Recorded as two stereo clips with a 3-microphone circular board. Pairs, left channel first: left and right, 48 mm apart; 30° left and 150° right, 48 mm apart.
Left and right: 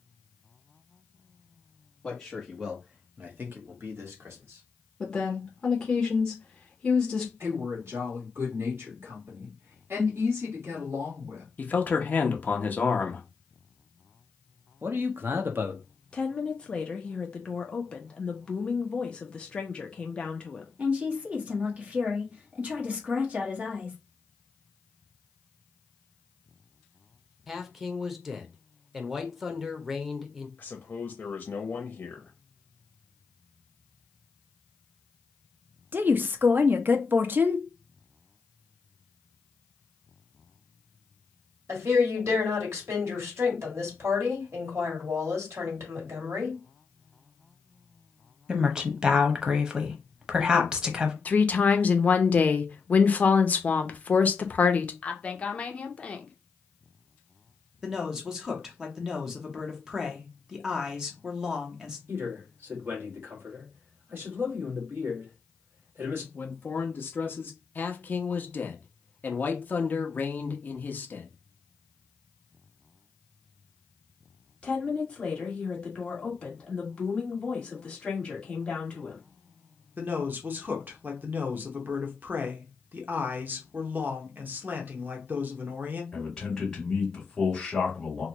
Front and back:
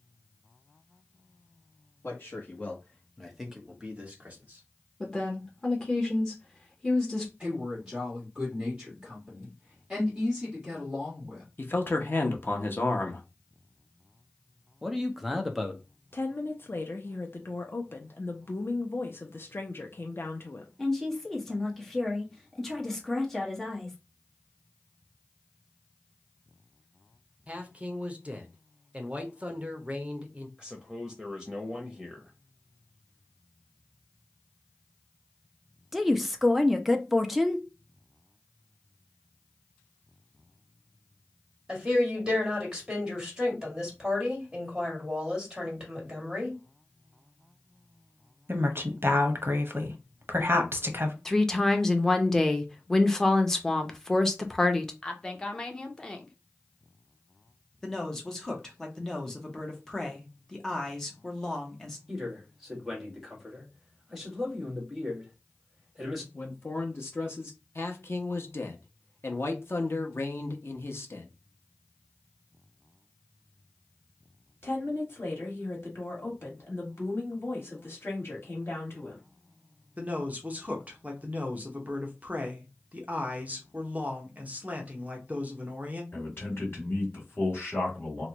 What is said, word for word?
Quite sure he will, and I think it will be this Christmas. But then, on occasions, he was just... They were a jolly, good-natured company, and easy to get along with. He felt her hand upon his arm. What are you glad about? Ten minutes later, he heard the door opened, and the booming voice of the stranger came down to him. And she seized him like a fury, and tried to scratch out his eyes. Half-King was dead, and White Thunder reigned in... I suppose there is no one here. Do you scorn your good fortune? I fear you dare not expend your strength on this party, inquired Wallace, turning to Montgomery. The merchant bowed gravely, perhaps to cover... Three times in one day, Windfall and Swamp forced the party to... I think I made him think. The nose was hooked like the nose of a bird of prey. The eyes were long and... Peter, said Wendy the Comforter, I should love you in the beard. And it was when foreign distresses... Half-King was dead, and White Thunder reigned in his stead. Ten minutes later, he heard the door opened, and the booming voice of the stranger came down to him. The nose was hooked like the nose of a bird of prey. The eyes were long and slanting like those of an Orient. I've attempted to meet the full shock of a long...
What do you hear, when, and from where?
2.0 s a man speaking: 15° left, 1.1 m; by 4.6 s 100° right, 1.6 m
5.0 s a woman speaking: 65° left, 0.9 m
7.4 s a woman speaking: 85° right, 1.5 m
11.6 s a man speaking: 50° left, 0.7 m
14.8 s a man speaking: 60° right, 0.7 m
16.1 s a woman speaking: 30° left, 0.6 m
20.8 s a woman speaking: 45° right, 1.0 m
27.5 s a man speaking: 170° right, 0.6 m
30.6 s a man speaking: 120° left, 0.6 m
35.9 s a woman speaking: 60° right, 0.5 m
41.7 s a woman speaking: 75° right, 1.8 m
48.5 s a woman speaking: 160° right, 0.8 m
51.2 s a woman speaking: 100° left, 0.5 m
55.0 s a woman speaking: 75° left, 0.6 m
57.8 s a man speaking: 30° right, 0.8 m
62.1 s a man speaking: 65° right, 1.6 m
66.3 s a man speaking: 50° left, 0.8 m
67.8 s a man speaking: 45° left, 0.7 m
74.6 s a woman speaking: 30° left, 1.6 m
80.0 s a man speaking: 110° right, 0.7 m
86.1 s a man speaking: 10° left, 1.7 m